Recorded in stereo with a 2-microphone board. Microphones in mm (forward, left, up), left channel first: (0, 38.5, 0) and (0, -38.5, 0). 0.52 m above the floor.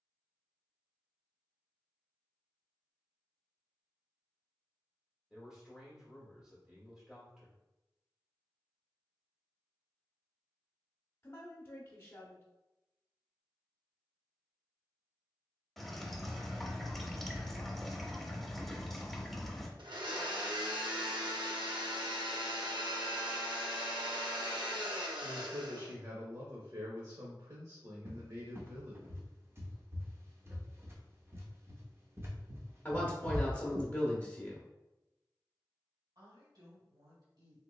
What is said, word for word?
There were strange rumors of the English doctor. "Come out and drink," he shouted. It was said that she had a love affair with some princeling in the native village. I want to point out some of the buildings to you. I don't want either.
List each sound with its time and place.
5.3 s a man speaking: 5° right (ahead or behind), 1.8 m
11.2 s a woman speaking: 25° left (ahead or behind), 0.7 m
15.8 s dripping: 5° left (ahead or behind), 0.6 m
19.8 s a blender: 80° right, 0.6 m
25.2 s a man speaking: 50° right (ahead or behind), 1.1 m
28.1 s a cupboard door: 35° right (ahead or behind), 0.6 m
32.9 s a man speaking: 20° left (ahead or behind), 0.9 m
36.1 s a woman speaking: 60° right (ahead or behind), 2.0 m